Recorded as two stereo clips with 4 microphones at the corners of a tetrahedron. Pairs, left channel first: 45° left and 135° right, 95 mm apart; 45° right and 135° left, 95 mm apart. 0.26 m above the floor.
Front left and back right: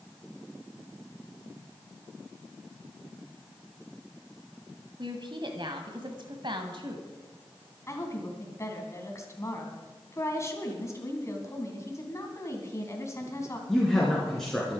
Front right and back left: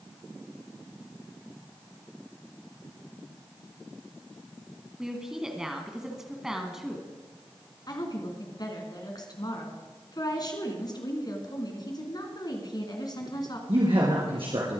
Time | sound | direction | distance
5.0 | a woman speaking | 140° right | 1.5 m
7.9 | a woman speaking | 10° right | 2.5 m
13.7 | a man speaking | 130° left | 3 m